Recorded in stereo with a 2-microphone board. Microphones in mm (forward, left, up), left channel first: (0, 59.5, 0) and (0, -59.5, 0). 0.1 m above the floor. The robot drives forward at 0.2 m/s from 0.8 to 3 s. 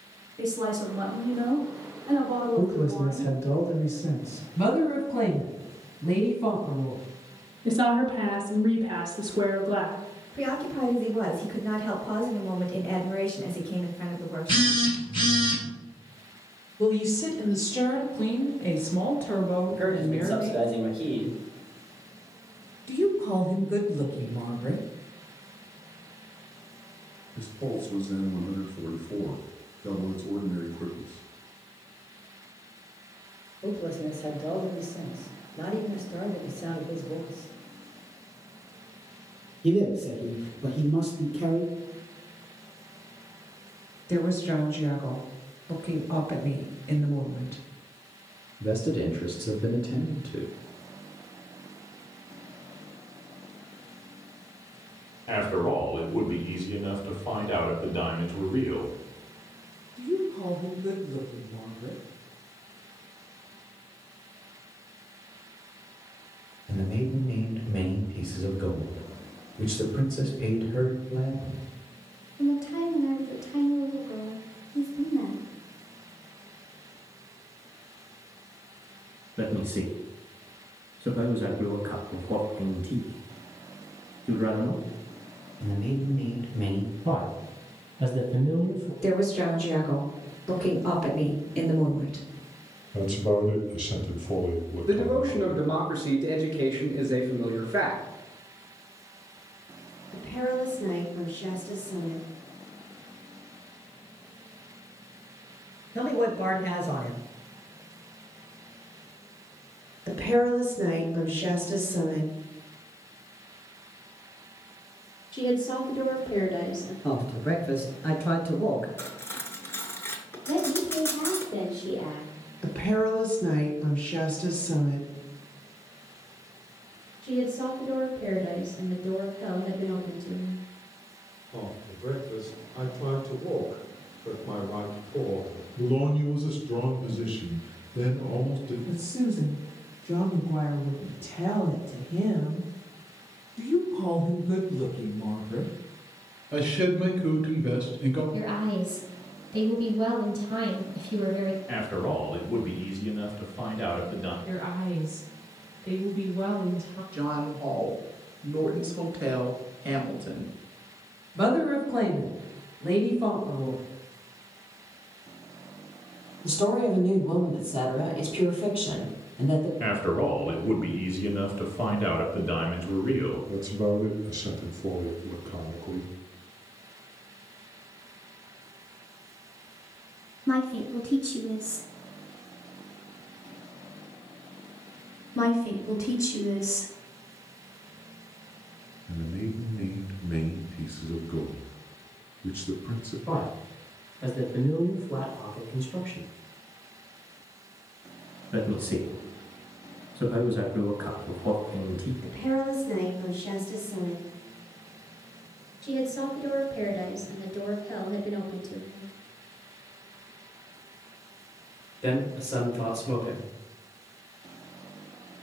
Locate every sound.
0.4 s a woman speaking: 30° right (ahead or behind), 1.4 m
2.6 s a man speaking: 20° left (ahead or behind), 1.6 m
4.6 s a woman speaking: 35° left (ahead or behind), 1.4 m
7.7 s a woman speaking: 35° right (ahead or behind), 1.4 m
10.3 s a woman speaking: 10° left (ahead or behind), 1.9 m
14.5 s a phone buzzing: 40° left (ahead or behind), 1.3 m
16.8 s a woman speaking: 30° left (ahead or behind), 2 m
18.1 s a woman speaking: 15° left (ahead or behind), 1.3 m
19.7 s a man speaking: 5° right (ahead or behind), 2 m
22.9 s a woman speaking: 20° left (ahead or behind), 1.3 m
27.4 s a man speaking: 15° left (ahead or behind), 1.4 m
33.6 s a man speaking: 30° left (ahead or behind), 2 m
39.6 s a man speaking: centre (ahead or behind), 2.5 m
44.1 s a woman speaking: 20° left (ahead or behind), 1.4 m
48.6 s a man speaking: 20° left (ahead or behind), 1.2 m
55.3 s a man speaking: 40° left (ahead or behind), 2.5 m
60.0 s a woman speaking: 30° right (ahead or behind), 1.6 m
66.7 s a man speaking: 5° left (ahead or behind), 2.5 m
72.4 s a woman speaking: 25° left (ahead or behind), 1.2 m
79.4 s a man speaking: 20° right (ahead or behind), 1.4 m
85.6 s a man speaking: 5° left (ahead or behind), 2.5 m
87.0 s a man speaking: 35° right (ahead or behind), 1.7 m
89.0 s a woman speaking: 5° left (ahead or behind), 1.8 m
92.9 s a man speaking: 35° left (ahead or behind), 1.4 m
94.9 s a man speaking: 25° right (ahead or behind), 1.8 m
100.1 s a woman speaking: 15° left (ahead or behind), 2 m
106.0 s a man speaking: 20° left (ahead or behind), 1.6 m
110.1 s a woman speaking: 20° right (ahead or behind), 1.4 m
115.3 s a woman speaking: 35° left (ahead or behind), 1.7 m
117.0 s a man speaking: 20° left (ahead or behind), 1.1 m
119.0 s cutlery clinking: 20° left (ahead or behind), 0.7 m
120.5 s a woman speaking: 35° left (ahead or behind), 2.5 m
122.6 s a woman speaking: 10° left (ahead or behind), 1.6 m
127.2 s a woman speaking: 40° left (ahead or behind), 2 m
131.5 s a man speaking: 35° left (ahead or behind), 2 m
135.8 s a man speaking: 50° left (ahead or behind), 2 m
138.8 s a woman speaking: 20° left (ahead or behind), 2 m
143.6 s a woman speaking: 5° right (ahead or behind), 1.7 m
146.5 s a man speaking: 10° right (ahead or behind), 1.7 m
148.3 s a woman speaking: 30° right (ahead or behind), 1.8 m
151.7 s a man speaking: centre (ahead or behind), 1.8 m
154.4 s a woman speaking: 15° left (ahead or behind), 1.9 m
157.1 s a woman speaking: 15° right (ahead or behind), 1.3 m
161.3 s a woman speaking: 5° right (ahead or behind), 1.8 m
166.4 s a woman speaking: 50° left (ahead or behind), 2.0 m
169.8 s a man speaking: 20° left (ahead or behind), 1.1 m
173.5 s a man speaking: 25° right (ahead or behind), 1.2 m
180.5 s a woman speaking: 10° left (ahead or behind), 1.1 m
185.3 s a woman speaking: 25° left (ahead or behind), 1.1 m
189.1 s a man speaking: 15° left (ahead or behind), 1.1 m
193.3 s a man speaking: 10° left (ahead or behind), 1.7 m
198.5 s a man speaking: 15° right (ahead or behind), 1.1 m
202.2 s a woman speaking: 25° left (ahead or behind), 1.5 m
205.8 s a woman speaking: 30° left (ahead or behind), 1.3 m
212.0 s a man speaking: 30° left (ahead or behind), 1.4 m